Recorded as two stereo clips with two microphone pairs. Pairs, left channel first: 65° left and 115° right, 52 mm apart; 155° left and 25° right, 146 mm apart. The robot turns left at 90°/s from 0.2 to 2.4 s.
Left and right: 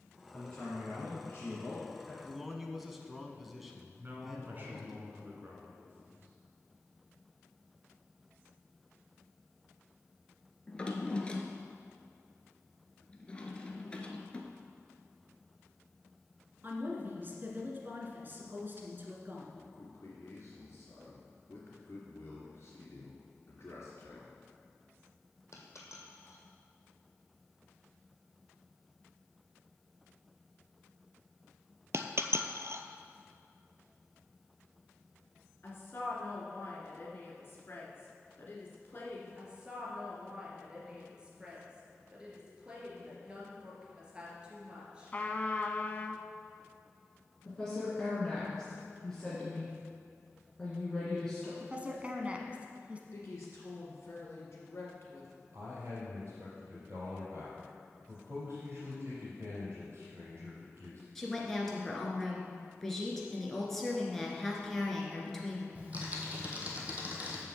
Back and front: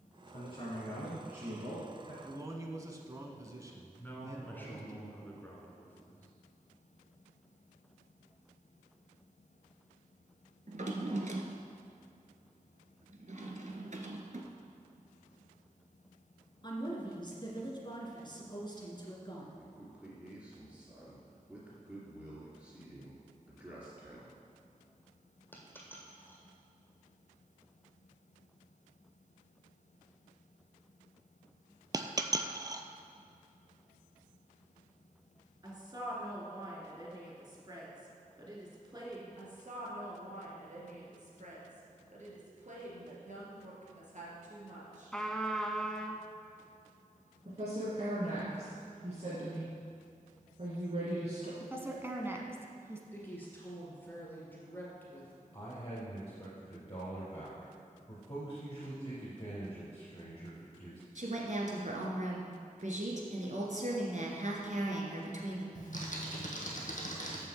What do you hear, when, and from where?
0.3 s a man speaking: 140° left, 2.5 m; by 2.1 s 25° right, 2.5 m
2.2 s a man speaking: 20° right, 1.0 m; by 5.0 s 35° right, 1.0 m
4.0 s a man speaking: 130° right, 2 m
10.7 s a drawer: 5° right, 0.9 m
16.6 s a woman speaking: 155° right, 1.8 m
19.6 s a man speaking: 45° left, 2.5 m
25.5 s a dropped coin: 80° left, 1.8 m
31.9 s a dropped coin: 85° right, 0.6 m
35.6 s a woman speaking: 30° left, 2.5 m
39.4 s a woman speaking: 45° right, 3 m
45.1 s a trumpet: 75° left, 0.6 m
47.5 s a woman speaking: 10° right, 2 m
51.6 s a woman speaking: 80° right, 1.1 m
53.1 s a woman speaking: 85° left, 2 m
55.5 s a man speaking: 150° right, 3.5 m
61.1 s a woman speaking: 20° right, 1.9 m
65.8 s typing on a keyboard: 175° right, 1.9 m